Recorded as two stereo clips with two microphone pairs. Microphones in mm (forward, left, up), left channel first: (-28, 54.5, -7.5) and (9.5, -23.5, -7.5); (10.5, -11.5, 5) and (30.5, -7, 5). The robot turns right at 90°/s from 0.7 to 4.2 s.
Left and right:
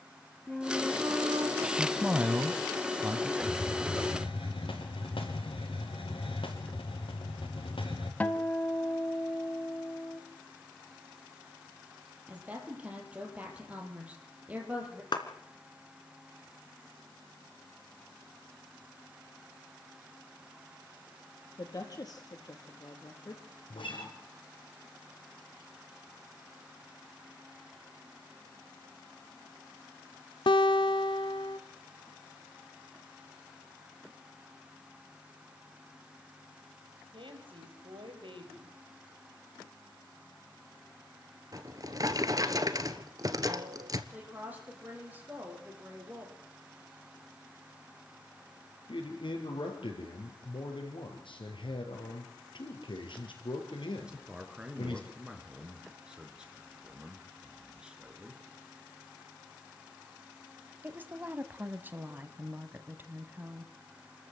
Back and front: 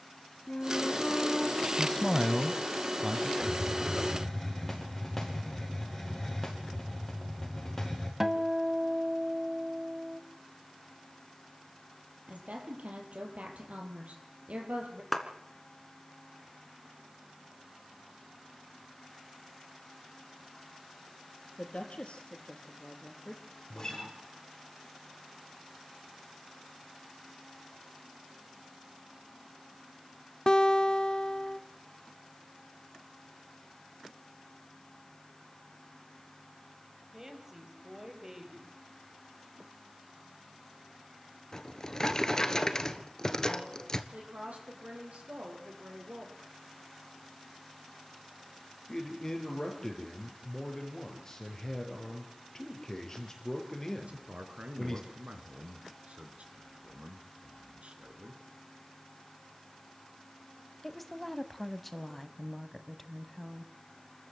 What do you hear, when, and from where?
0.5 s a flute: 160° right, 5.5 m; by 1.7 s 70° right, 5.5 m
1.8 s a man speaking: 145° right, 1.0 m; by 3.3 s 10° right, 1.0 m
3.4 s a hiss: 40° left, 4.5 m; by 8.1 s 110° left, 4.5 m
8.2 s a guitar: 70° left, 1.5 m
12.3 s a woman speaking: 10° left, 6.5 m
15.1 s a clap: 105° left, 2.5 m
21.6 s a woman speaking: 155° left, 4.5 m
23.7 s a guitar: 130° left, 5 m
30.5 s a guitar: 135° left, 0.6 m
37.1 s a woman speaking: 60° right, 5 m
41.5 s a drawer: 110° right, 1.4 m
44.1 s a woman speaking: 5° left, 8.5 m
48.9 s a man speaking: 125° left, 5 m
54.0 s a man speaking: 15° left, 3.5 m
60.8 s a woman speaking: 95° right, 1.1 m